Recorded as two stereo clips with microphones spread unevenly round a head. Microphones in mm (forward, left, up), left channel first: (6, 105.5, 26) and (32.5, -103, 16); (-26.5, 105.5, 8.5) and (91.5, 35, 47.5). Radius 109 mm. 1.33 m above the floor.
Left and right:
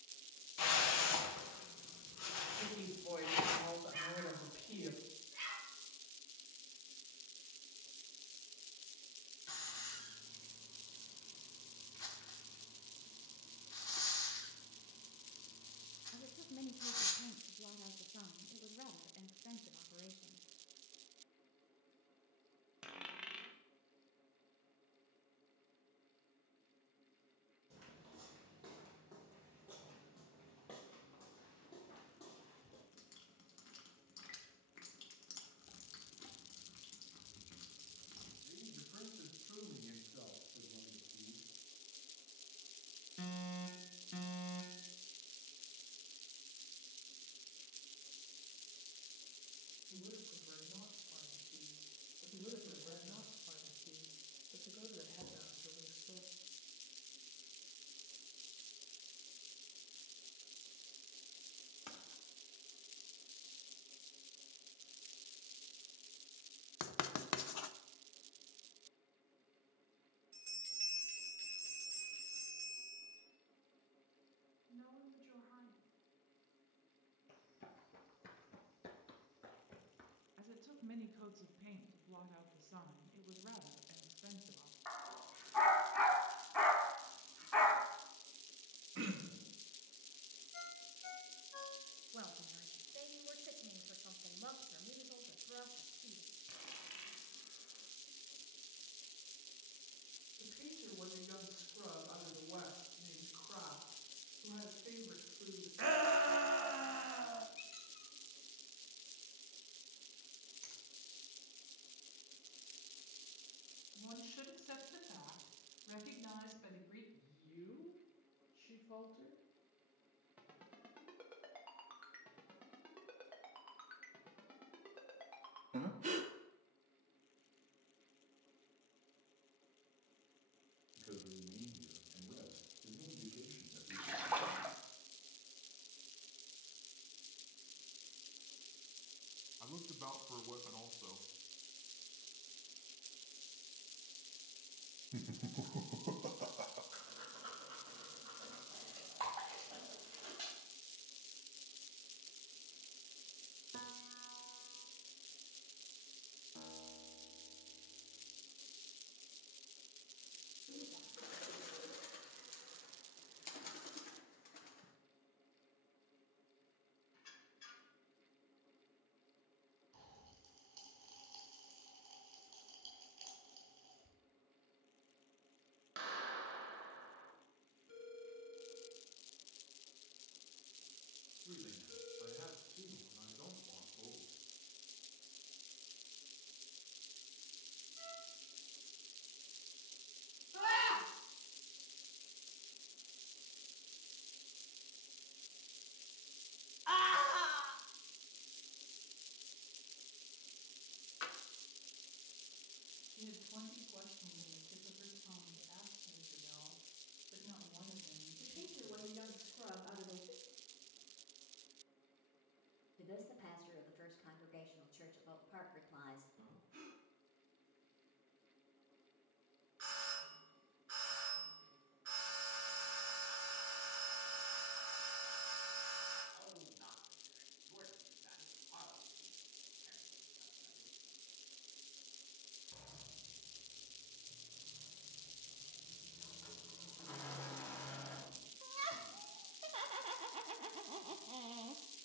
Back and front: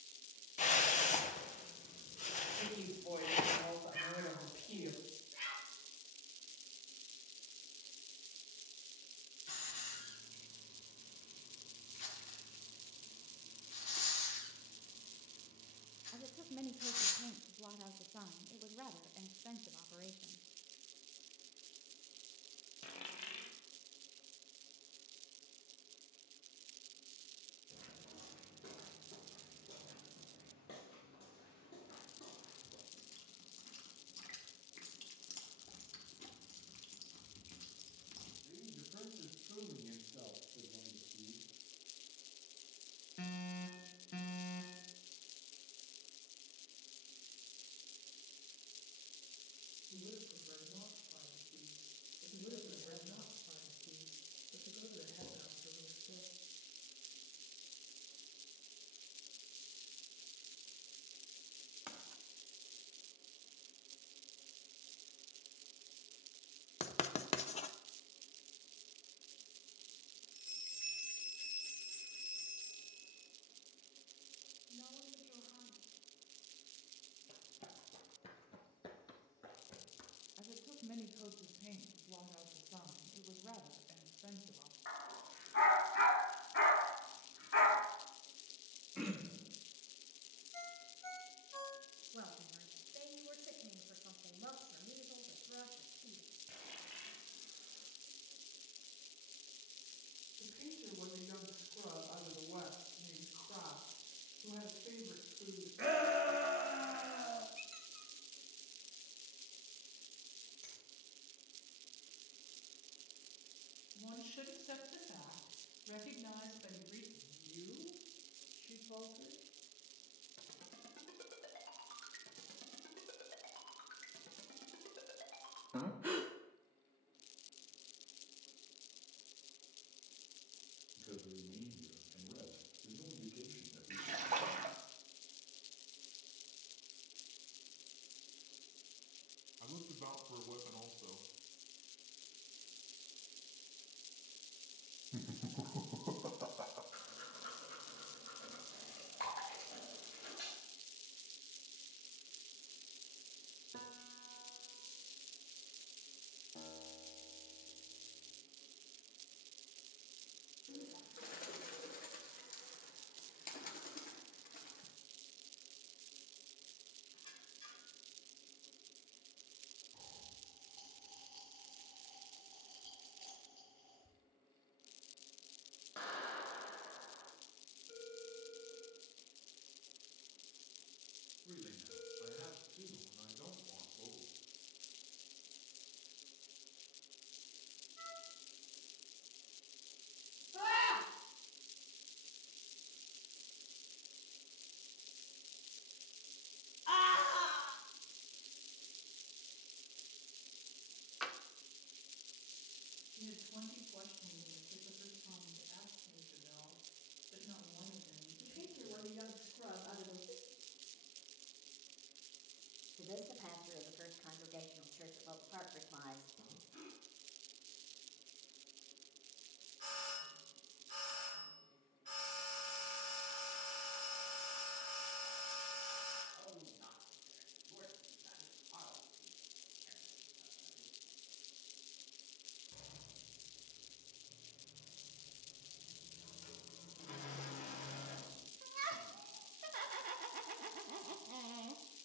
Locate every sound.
0.6 s a whoosh: 115° left, 0.8 m
2.6 s a woman speaking: 115° left, 3 m
3.9 s an explosion: 125° right, 4.5 m
9.5 s a hiss: 150° left, 1.0 m
16.1 s a woman speaking: 70° left, 0.5 m
22.8 s a dropped coin: 170° right, 0.6 m
27.7 s footsteps: 145° right, 3 m; by 32.8 s 150° left, 2.5 m
32.9 s dripping: 110° left, 1.3 m
38.4 s a man speaking: 100° right, 3 m
43.2 s an alarm: 135° left, 1.1 m
49.9 s a woman speaking: 145° right, 3.5 m
52.3 s a woman speaking: 175° right, 1.4 m
55.2 s a thud: 95° right, 1.5 m
61.9 s writing: 40° left, 1.3 m
66.8 s writing: 105° left, 0.6 m
70.3 s a bell: 110° right, 3.5 m
74.7 s a woman speaking: 115° right, 3.5 m
77.3 s running footsteps: 110° left, 2 m; by 80.3 s 10° right, 1.3 m
80.4 s a woman speaking: 125° right, 0.9 m
84.8 s a dog barking: straight behind, 1.3 m
89.0 s throat clearing: 105° right, 0.9 m
90.5 s a ringtone: 70° left, 1.6 m
92.1 s a woman speaking: 45° right, 0.9 m
96.5 s a dropped coin: 100° right, 2.5 m
100.4 s a woman speaking: 130° right, 5 m
105.8 s a shout: 60° right, 1.1 m
107.6 s a squeak: 55° left, 2.5 m
110.6 s a finger snap: 95° right, 1.6 m
114.0 s a woman speaking: 120° left, 2.5 m
117.1 s a woman speaking: 145° left, 1.3 m
120.4 s a ringtone: 165° right, 1.1 m
125.7 s breathing: 60° right, 0.8 m
130.9 s a man speaking: 150° right, 3 m
133.9 s a splash: straight ahead, 0.7 m
139.6 s a man speaking: 5° left, 1.1 m
145.1 s laughter: 115° right, 0.6 m
146.9 s breathing: 150° right, 4 m
153.7 s a piano: 55° right, 0.7 m
156.6 s a guitar: 115° left, 1.4 m
160.7 s a bird: 150° left, 1.0 m
167.1 s a squeak: 90° left, 1.9 m
169.9 s a pop: 105° right, 3 m
176.0 s a clap: 130° right, 1.1 m
177.9 s a phone ringing: 50° left, 2.5 m
181.4 s a man speaking: 155° right, 2.5 m
188.0 s a trumpet: 160° right, 2 m
190.5 s a scream: 120° right, 3 m
196.9 s a scream: 170° right, 1.1 m
201.2 s tapping: 65° left, 0.8 m
203.1 s a woman speaking: 155° right, 2.5 m
208.4 s a woman speaking: 155° right, 3 m
210.3 s a cowbell: 160° left, 1.1 m
213.0 s a woman speaking: 55° left, 1.6 m
216.4 s breathing: 130° right, 1.1 m
219.8 s a doorbell: 100° right, 3.5 m
226.3 s a man speaking: 110° right, 4 m
232.7 s a sliding door: straight behind, 0.6 m
238.6 s laughter: 35° right, 0.6 m